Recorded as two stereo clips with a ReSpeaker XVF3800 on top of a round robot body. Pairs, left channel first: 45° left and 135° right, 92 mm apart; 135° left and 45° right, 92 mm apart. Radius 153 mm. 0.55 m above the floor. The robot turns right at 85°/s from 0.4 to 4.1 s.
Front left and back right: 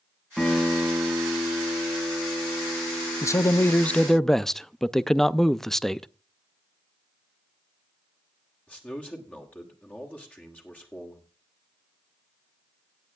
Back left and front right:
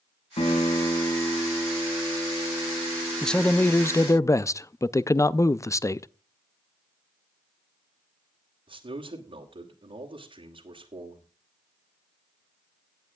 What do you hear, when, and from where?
0.4 s a piano: 135° left, 5.5 m; by 4.2 s 90° left, 5.5 m
3.2 s a man speaking: 50° left, 0.6 m; by 6.1 s 130° left, 0.6 m
8.7 s a man speaking: 25° right, 2.5 m